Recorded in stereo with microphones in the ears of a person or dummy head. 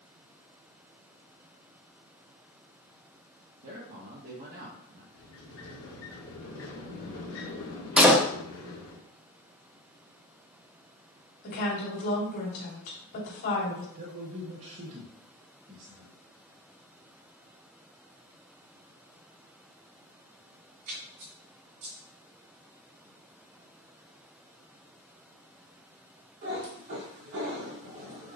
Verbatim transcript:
Thereupon they went out. The candle was long burnt out, but the fire was... There will be much shooting, he said.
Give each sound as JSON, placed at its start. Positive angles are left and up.
{"t": 3.6, "sound": "a man speaking", "side_deg": -50, "distance_m": 1.7}
{"t": 5.1, "sound": "a sliding door", "side_deg": 80, "distance_m": 2.5}
{"t": 8.0, "sound": "a door slam", "side_deg": -5, "distance_m": 0.5}
{"t": 11.4, "sound": "a woman speaking", "side_deg": 50, "distance_m": 3.0}
{"t": 13.9, "sound": "a man speaking", "side_deg": -40, "distance_m": 1.0}
{"t": 20.9, "sound": "a splash", "side_deg": -55, "distance_m": 3.0}
{"t": 26.4, "sound": "a cat meowing", "side_deg": -60, "distance_m": 2.0}